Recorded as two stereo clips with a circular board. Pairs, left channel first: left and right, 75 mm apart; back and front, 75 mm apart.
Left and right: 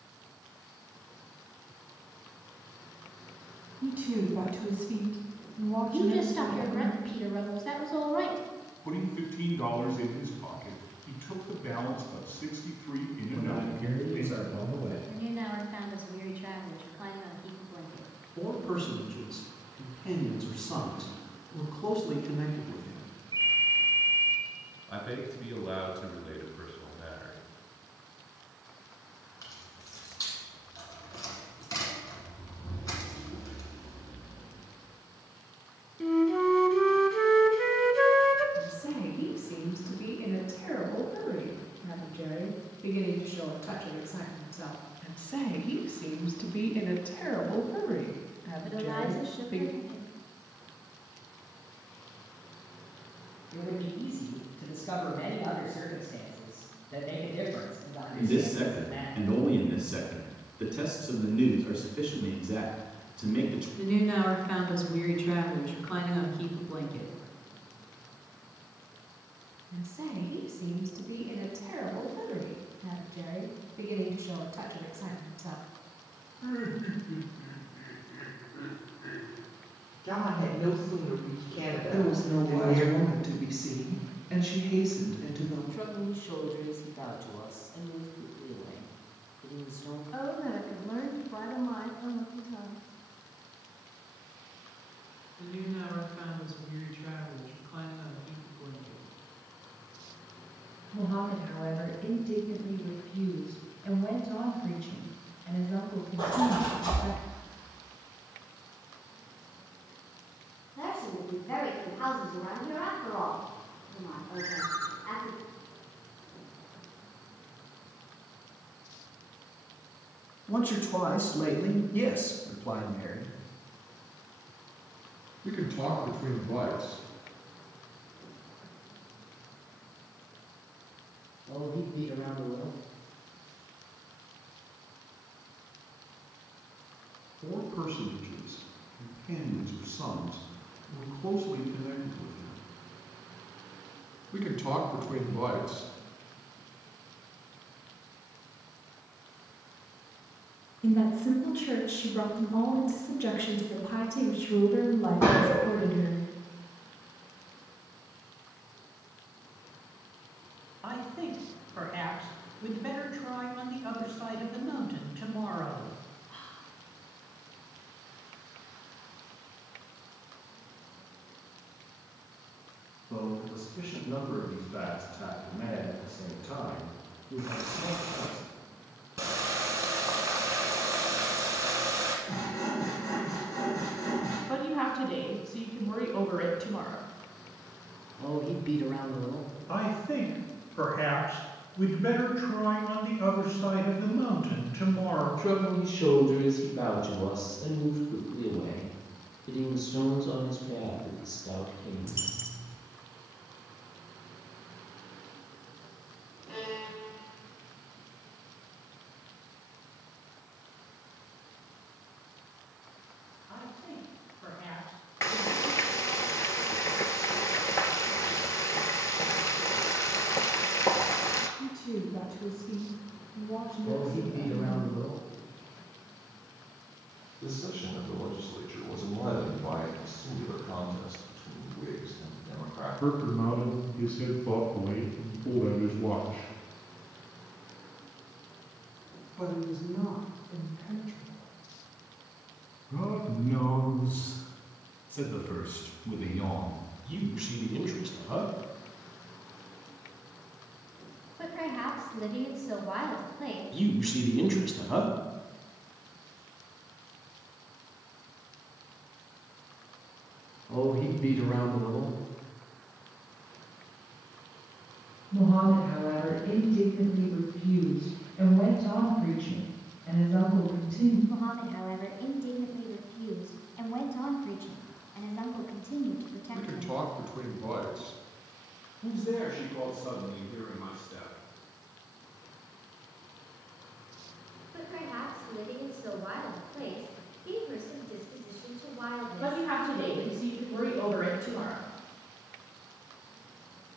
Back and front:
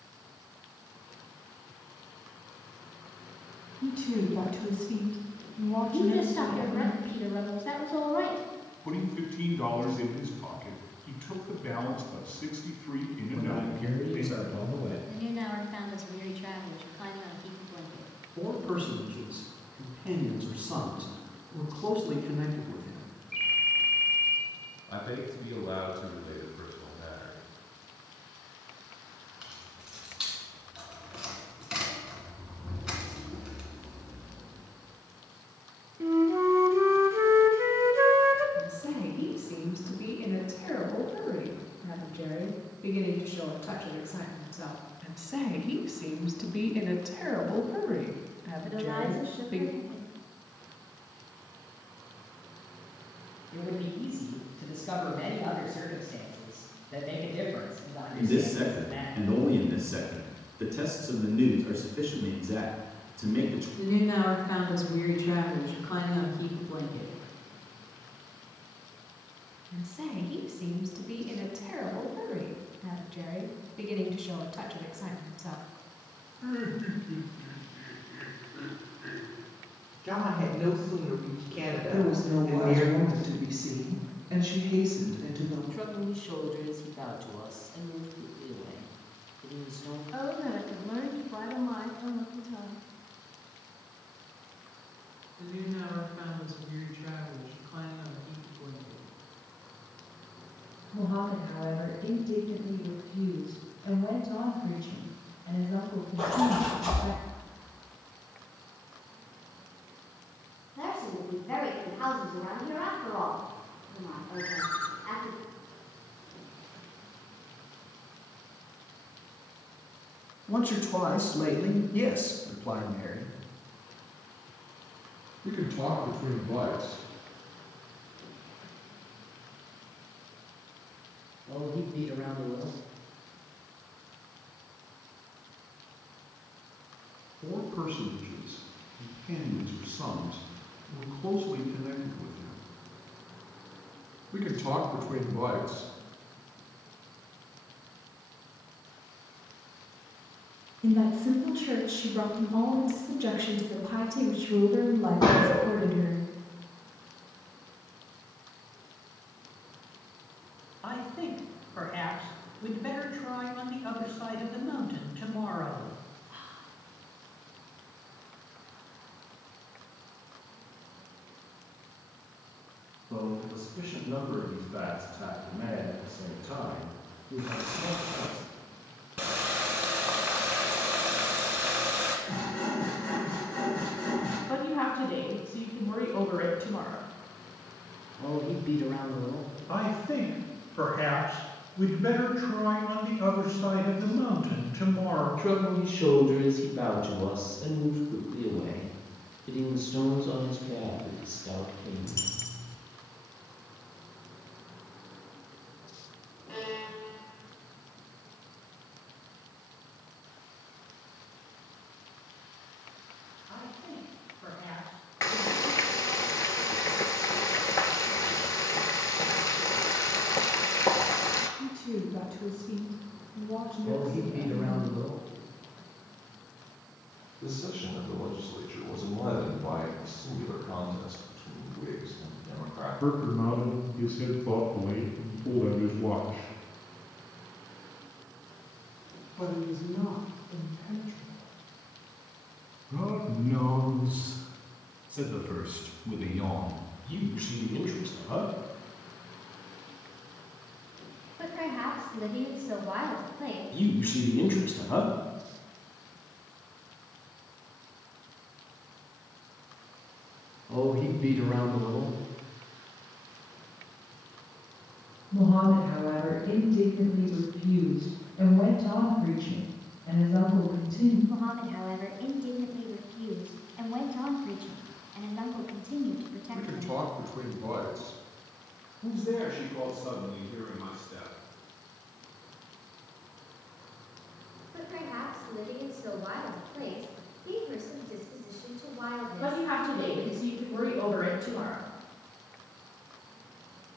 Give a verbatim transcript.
He too got to his feet and walked You just stopped your breath, Peter Ruggles. That was all right. Putting fifteen dollars in his pocket, he took the balance of sixty-three in a note. Carriers are blown away. The noon hour found us weary travelers reclining on a heap of blanket. Four personages, companions or sons, were closely connected with him. I beg to be allowed to relate a personal matter. He seems to be in a terrible hurry, added Jerry, beginning to show a touch of excitement himself. And say, he seems to be in a terrible hurry, added but Jerry. Be- it would be easy to discover many other circumstances that make a difference in the understanding in this second, of men. And only in this second, the tests of the news are sufficiently exact to make the... Tr- the noon hour found us weary travelers reclining on a heap of blanket. And say, he seems to be in a terrible hurry, added Jerry, beginning to show a touch of excitement himself. John had no sooner reached Canada. There was no wise woman to be seen, and she hastened into the... Shrugging his shoulders, he bowed to us and moved quickly away. It was no... Oh, that I could learn to bridle my unlucky tongue. The noon hour found us weary travelers reclining on a heap of blanket. Mohammed, however, indignantly refused and went on preaching, and his uncle continued to protect. There seem to be very few houses around here after all, remarked Ojo. After Once or twice lately, yes, replied Mary. We can talk between bites. Oh, he beat around a little. Four personages, companions or sons, were closely connected with him. We can talk between bites. In that simple church, she brought them all into subjection to the piety which ruled her life and supported her. I think, perhaps, we'd better try on the other side of the mountain tomorrow. Well, if a sufficient number of these bats attack the man at the same time, we have small chance. But you have today, so you can worry over it tomorrow. Oh, he beat around a little. I think, perhaps, we'd better try on the other side of the mountain tomorrow. Shrugging his shoulders, he bowed to us and moved quickly away, hitting the stones on his path with his stout cane. Got to his feet and walked well, he beat around a little. This session of the legislature was enlivened by a singular contest between Whigs and Democrats. Parker nodded his head thoughtfully and pulled out his watch. But it was not impenetrable. God knows, said the first with a yawn. You see the interest, huh? But perhaps living in so wild a place. You see the interest, huh? Oh, he beat around a little. Mohammed, however, indignantly refused and went on preaching, and his uncle continued. Mohammed, however, indignantly refused and went on preaching, and his uncle continued to protect him. We can talk between bites. Who's there? She called suddenly, hearing my step. But perhaps living in so wild a place gave her some disposition to wildness. But you have today, so you can worry over it tomorrow.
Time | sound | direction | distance
3.8 | a woman speaking | 130° right | 1.4 m
5.9 | a woman speaking | 165° left | 1.4 m
8.8 | a man speaking | 120° left | 1.5 m
13.3 | a man speaking | 95° right | 1.6 m
15.1 | a woman speaking | 85° right | 1.0 m
18.4 | a man speaking | 25° left | 1.6 m
23.3 | a ringtone | 95° left | 1.5 m
24.9 | a man speaking | straight behind | 1.8 m
29.4 | keys jangling | 80° left | 1.6 m
36.0 | a flute | 5° left | 0.5 m
38.5 | a woman speaking | 130° left | 2 m
45.0 | a woman speaking | 80° left | 1.0 m
48.6 | a woman speaking | 5° right | 1.4 m
53.5 | a man speaking | 115° left | 1.2 m
58.1 | a man speaking | 20° right | 1.9 m
63.8 | a woman speaking | 165° left | 1.4 m
69.7 | a woman speaking | 80° right | 1.4 m
76.4 | laughter | 95° left | 2.5 m
80.0 | a woman speaking | 90° left | 3 m
81.9 | a woman speaking | 10° left | 2 m
85.7 | a woman speaking | 105° left | 1.2 m
90.1 | a woman speaking | 95° left | 1.1 m
95.4 | a woman speaking | 15° right | 2 m
100.9 | a woman speaking | 165° left | 2.5 m
106.2 | a zipper | 95° left | 2.5 m
110.8 | a woman speaking | 125° left | 1.7 m
114.3 | a ringtone | 115° right | 0.6 m
120.5 | a man speaking | 130° left | 1.2 m
125.4 | a man speaking | 10° right | 2 m
131.5 | a man speaking | 85° left | 2 m
137.4 | a man speaking | 55° right | 1.5 m
144.3 | a man speaking | 15° right | 1.3 m
150.8 | a woman speaking | 35° left | 2 m
155.2 | a gunshot | 145° left | 3.5 m
160.8 | a man speaking | 140° right | 1.0 m
166.3 | whispering | 40° left | 1.1 m
173.1 | a man speaking | 25° left | 1.7 m
177.4 | a running tap | 55° right | 1.3 m
182.3 | sawing | 115° left | 3 m
184.5 | a woman speaking | 165° left | 1.0 m
188.2 | a man speaking | 175° left | 1.1 m
189.7 | a man speaking | 135° left | 2 m
195.4 | a woman speaking | 110° left | 2.5 m
202.1 | a dropped coin | 140° right | 1.0 m
206.5 | a violin | 145° left | 1.5 m
213.5 | a man speaking | 140° left | 2.5 m
215.2 | frying | 135° left | 0.5 m
221.6 | a woman speaking | 105° left | 3 m
223.8 | a man speaking | 60° left | 2.5 m
227.4 | a man speaking | 145° left | 3 m
233.0 | a man speaking | 135° left | 1.1 m
239.3 | a woman speaking | 165° right | 1.7 m
242.9 | a man speaking | 50° left | 1.4 m
247.1 | a man speaking | 150° right | 1.4 m
251.4 | a woman speaking | straight ahead | 1.0 m
253.7 | a man speaking | 175° left | 1.0 m
260.7 | a man speaking | 55° left | 1.4 m
265.3 | a woman speaking | 165° left | 2.5 m
271.3 | a woman speaking | 60° left | 1.2 m
276.5 | a man speaking | 15° right | 1.3 m
279.0 | a man speaking | 125° left | 2.5 m
284.7 | a woman speaking | 35° right | 1.9 m
289.4 | a woman speaking | 135° left | 3.5 m